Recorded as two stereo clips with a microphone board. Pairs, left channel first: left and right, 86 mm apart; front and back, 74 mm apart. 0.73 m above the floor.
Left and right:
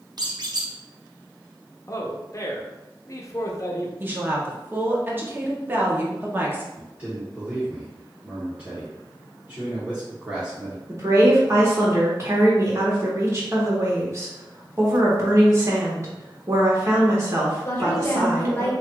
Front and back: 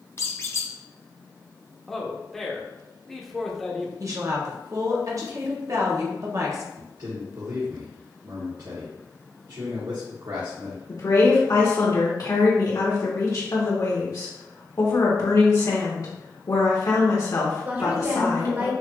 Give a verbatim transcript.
Oh, there. Lead forth Teddy. He shall have the full educated value of Mike's. Didn't believe me, murmured Teddy, chewing a wisp of grass amid. The brave Icelander carried me out of the reach of the waves, over a burning sand, where I found myself by the side.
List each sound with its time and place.
0.2 s a squeak: 55° right, 0.7 m
1.9 s a man speaking: 85° left, 0.8 m
4.0 s a woman speaking: 150° right, 1.1 m
6.8 s a man speaking: 160° right, 1.4 m
10.9 s a woman speaking: 35° right, 1.7 m
17.6 s a woman speaking: 135° left, 1.2 m